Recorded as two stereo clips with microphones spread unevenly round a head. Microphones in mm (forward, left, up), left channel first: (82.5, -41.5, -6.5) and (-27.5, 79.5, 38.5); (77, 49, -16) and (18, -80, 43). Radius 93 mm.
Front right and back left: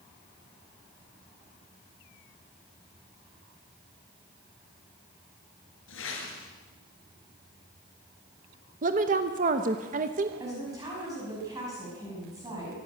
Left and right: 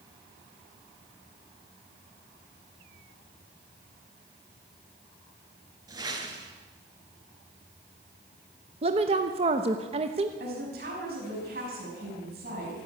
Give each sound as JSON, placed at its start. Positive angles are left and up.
{"t": 5.9, "sound": "a whoosh", "azimuth_deg": -55, "distance_m": 3.5}
{"t": 8.8, "sound": "a woman speaking", "azimuth_deg": 180, "distance_m": 1.0}
{"t": 10.4, "sound": "a woman speaking", "azimuth_deg": -155, "distance_m": 5.5}